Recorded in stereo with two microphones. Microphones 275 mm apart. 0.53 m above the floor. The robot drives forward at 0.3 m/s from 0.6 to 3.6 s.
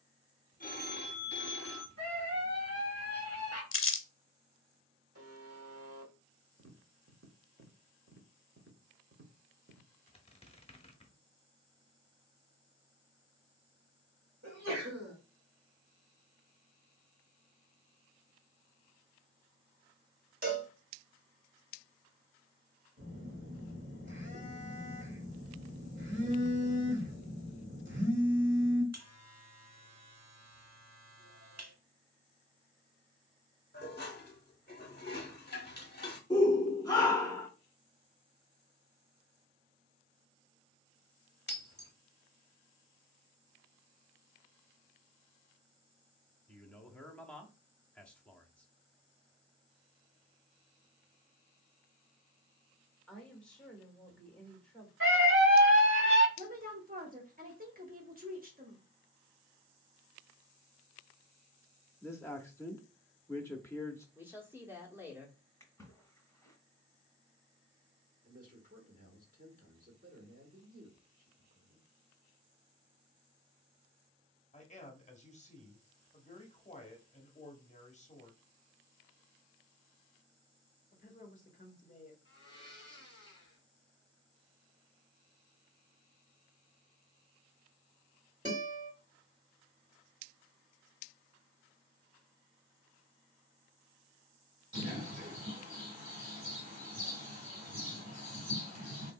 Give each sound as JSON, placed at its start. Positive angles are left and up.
{"t": 0.6, "sound": "a phone ringing", "side_deg": 35, "distance_m": 0.7}
{"t": 2.0, "sound": "a scream", "side_deg": -60, "distance_m": 1.7}
{"t": 3.7, "sound": "crumpling", "side_deg": 50, "distance_m": 0.6}
{"t": 5.2, "sound": "a buzzer", "side_deg": -65, "distance_m": 1.0}
{"t": 6.6, "sound": "tapping", "side_deg": -55, "distance_m": 0.7}
{"t": 10.1, "sound": "a squeak", "side_deg": 20, "distance_m": 0.7}
{"t": 14.4, "sound": "a sneeze", "side_deg": -60, "distance_m": 1.6}
{"t": 20.4, "sound": "a cowbell", "side_deg": -35, "distance_m": 2.0}
{"t": 23.0, "sound": "a phone buzzing", "side_deg": -40, "distance_m": 1.6}
{"t": 28.9, "sound": "a buzzer", "side_deg": -70, "distance_m": 0.6}
{"t": 33.7, "sound": "dishes clattering", "side_deg": 35, "distance_m": 1.0}
{"t": 36.3, "sound": "a shout", "side_deg": 15, "distance_m": 0.7}
{"t": 41.5, "sound": "breaking glass", "side_deg": 40, "distance_m": 0.8}
{"t": 46.5, "sound": "a man speaking", "side_deg": 5, "distance_m": 0.7}
{"t": 53.1, "sound": "a woman speaking", "side_deg": 5, "distance_m": 2.0}
{"t": 55.0, "sound": "a scream", "side_deg": -45, "distance_m": 1.3}
{"t": 56.4, "sound": "a woman speaking", "side_deg": -30, "distance_m": 0.9}
{"t": 62.0, "sound": "a man speaking", "side_deg": 10, "distance_m": 0.7}
{"t": 64.2, "sound": "a woman speaking", "side_deg": -10, "distance_m": 1.3}
{"t": 65.6, "sound": "a splash", "side_deg": 10, "distance_m": 1.3}
{"t": 68.2, "sound": "a man speaking", "side_deg": -30, "distance_m": 1.5}
{"t": 74.5, "sound": "a man speaking", "side_deg": 25, "distance_m": 0.9}
{"t": 80.9, "sound": "a man speaking", "side_deg": 25, "distance_m": 1.7}
{"t": 82.2, "sound": "a blender", "side_deg": -30, "distance_m": 2.0}
{"t": 88.5, "sound": "a guitar", "side_deg": -30, "distance_m": 2.5}
{"t": 94.7, "sound": "a bird", "side_deg": -30, "distance_m": 2.5}